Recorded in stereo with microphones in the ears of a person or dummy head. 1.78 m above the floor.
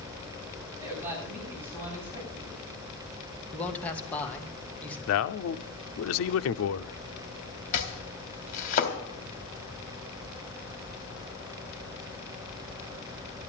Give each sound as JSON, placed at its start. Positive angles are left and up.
{"t": 0.8, "sound": "a man speaking", "side_deg": -15, "distance_m": 9.5}
{"t": 3.5, "sound": "a man speaking", "side_deg": 10, "distance_m": 1.8}
{"t": 5.1, "sound": "a man speaking", "side_deg": 75, "distance_m": 0.6}
{"t": 7.7, "sound": "chopping", "side_deg": 40, "distance_m": 1.8}